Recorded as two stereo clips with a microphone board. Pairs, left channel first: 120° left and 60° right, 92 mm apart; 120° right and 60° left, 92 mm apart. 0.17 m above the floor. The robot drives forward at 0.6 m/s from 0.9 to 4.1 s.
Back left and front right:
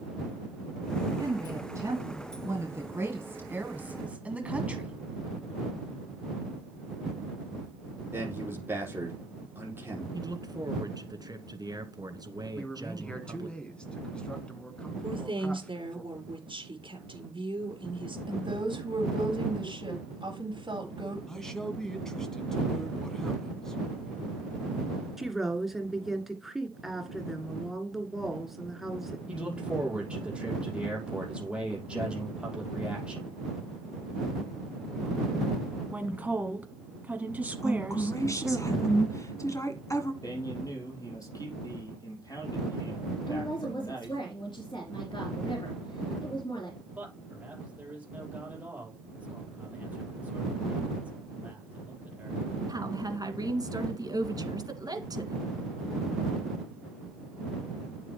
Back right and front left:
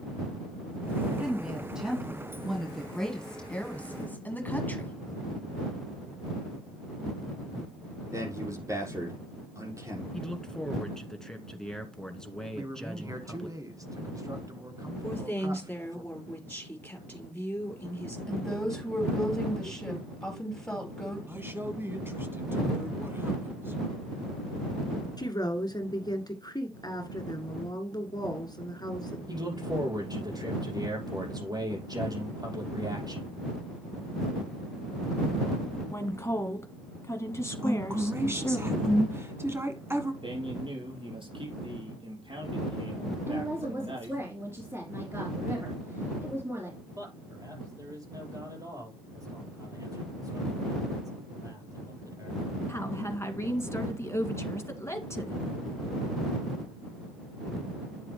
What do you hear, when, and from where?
1.2 s a woman speaking: 15° right, 2 m; by 5.0 s 105° right, 1.5 m
8.1 s a man speaking: 5° left, 5.5 m
10.1 s a man speaking: 40° right, 2 m
12.6 s a man speaking: 45° left, 1.6 m
15.0 s a woman speaking: 50° right, 4 m
18.3 s a woman speaking: 40° right, 4.5 m
21.3 s a man speaking: 45° left, 1.7 m
25.2 s a woman speaking: 145° right, 2 m
29.3 s a man speaking: 20° left, 5.5 m
35.9 s a woman speaking: 120° right, 1.2 m
37.6 s a woman speaking: 100° left, 1.6 m
40.2 s a man speaking: 70° left, 5.5 m
43.3 s a woman speaking: 110° left, 3 m
47.0 s a man speaking: 15° left, 6 m
52.7 s a woman speaking: 75° right, 2.0 m